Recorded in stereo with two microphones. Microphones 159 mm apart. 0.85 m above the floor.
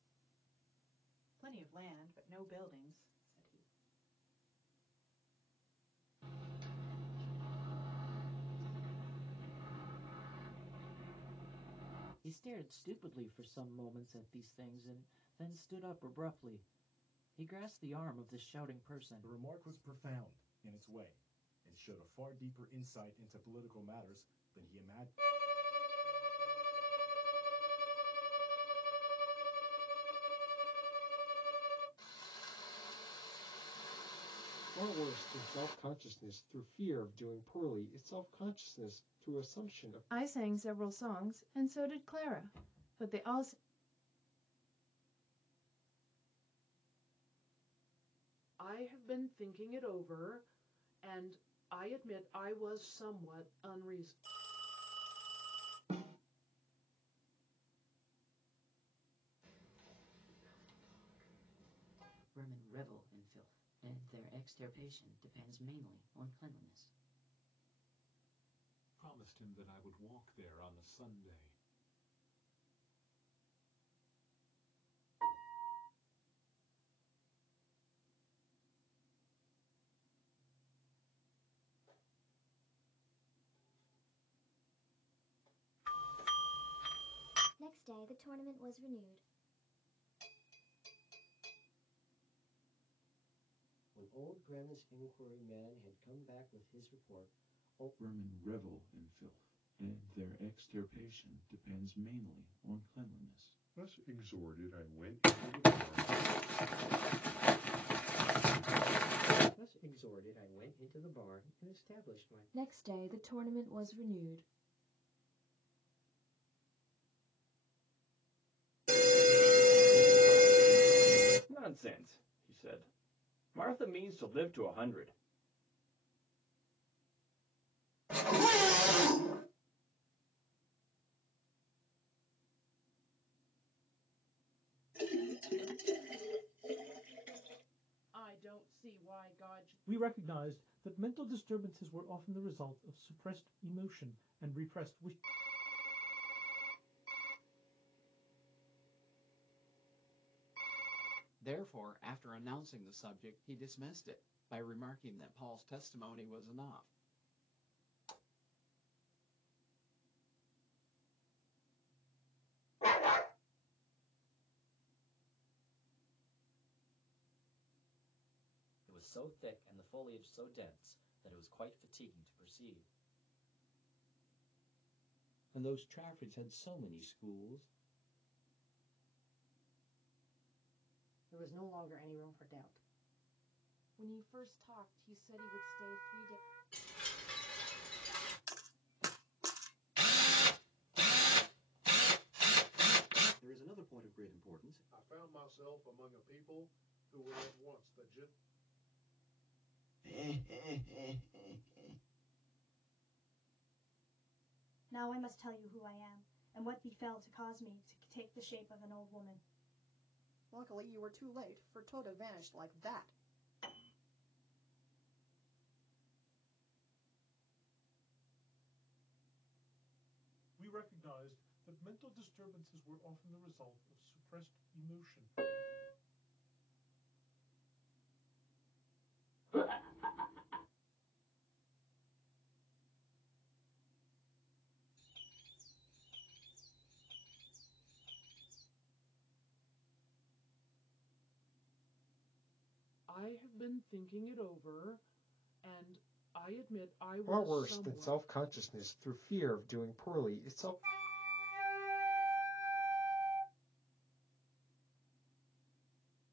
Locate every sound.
1.4 s a woman speaking: 30° right (ahead or behind), 1.8 m; by 3.7 s 20° left (ahead or behind), 1.3 m
6.2 s a microwave: 30° right (ahead or behind), 0.7 m
12.2 s a man speaking: 10° right (ahead or behind), 0.5 m
19.2 s a man speaking: 20° right (ahead or behind), 0.9 m
25.2 s a violin: 70° left (ahead or behind), 0.5 m
32.0 s sawing: 25° left (ahead or behind), 0.6 m
34.8 s a man speaking: 40° left (ahead or behind), 1.4 m
40.1 s a woman speaking: centre (ahead or behind), 0.6 m
42.5 s a cupboard door: 10° left (ahead or behind), 0.9 m
48.6 s a woman speaking: 5° right (ahead or behind), 1.2 m
54.2 s a phone ringing: 35° left (ahead or behind), 1.2 m
55.9 s a snare drum: 45° right (ahead or behind), 0.9 m
59.4 s whispering: 10° right (ahead or behind), 1.0 m
62.4 s a man speaking: 25° right (ahead or behind), 0.9 m
69.0 s a man speaking: 40° left (ahead or behind), 1.2 m
75.2 s a piano: centre (ahead or behind), 1.3 m
81.9 s a microwave: 35° left (ahead or behind), 1.5 m
85.9 s a doorbell: centre (ahead or behind), 1.7 m
87.6 s a woman speaking: 5° left (ahead or behind), 0.9 m
90.2 s a bell: 25° left (ahead or behind), 1.6 m
94.0 s a man speaking: 50° left (ahead or behind), 1.3 m
98.0 s a man speaking: 35° right (ahead or behind), 1.4 m
103.8 s a man speaking: 5° right (ahead or behind), 1.1 m
105.2 s crumpling: 10° left (ahead or behind), 0.6 m
109.6 s a man speaking: 25° left (ahead or behind), 0.8 m
112.5 s a woman speaking: 25° right (ahead or behind), 0.6 m
118.9 s an alarm: 60° right (ahead or behind), 0.7 m
121.5 s a man speaking: 10° left (ahead or behind), 1.2 m
128.1 s a scream: 10° right (ahead or behind), 1.5 m
134.9 s a splash: 10° right (ahead or behind), 1.1 m
138.1 s a woman speaking: 5° right (ahead or behind), 0.9 m
139.9 s a man speaking: 20° right (ahead or behind), 0.5 m
145.2 s typing on a keyboard: 25° left (ahead or behind), 1.3 m
151.4 s a woman speaking: 5° left (ahead or behind), 0.6 m
158.1 s a splash: 30° left (ahead or behind), 0.8 m
162.8 s a dog barking: 40° left (ahead or behind), 0.7 m
168.9 s a man speaking: 35° left (ahead or behind), 0.9 m
175.5 s a man speaking: 50° left (ahead or behind), 0.5 m
181.3 s a man speaking: 20° left (ahead or behind), 1.2 m
184.0 s a woman speaking: 25° right (ahead or behind), 0.8 m
185.4 s a trumpet: 15° right (ahead or behind), 1.2 m
186.7 s a chime: 10° left (ahead or behind), 1.3 m
188.5 s a dropped coin: 25° right (ahead or behind), 0.5 m
190.0 s a drill: 35° right (ahead or behind), 1.4 m
193.4 s a man speaking: centre (ahead or behind), 1.5 m
194.9 s a man speaking: 25° right (ahead or behind), 1.5 m
197.3 s a whoosh: 5° right (ahead or behind), 1.2 m
200.0 s laughter: 15° right (ahead or behind), 1.4 m
204.9 s a woman speaking: 25° left (ahead or behind), 1.8 m
210.5 s a woman speaking: 20° right (ahead or behind), 0.6 m
213.6 s a piano: 30° left (ahead or behind), 0.7 m
220.6 s a man speaking: centre (ahead or behind), 1.4 m
225.4 s a piano: 55° left (ahead or behind), 0.8 m
229.5 s laughter: 10° left (ahead or behind), 1.0 m
235.0 s a bird: 25° left (ahead or behind), 1.7 m
243.1 s a woman speaking: 35° left (ahead or behind), 0.5 m
247.3 s a man speaking: 20° left (ahead or behind), 0.6 m
250.8 s a flute: 20° right (ahead or behind), 1.7 m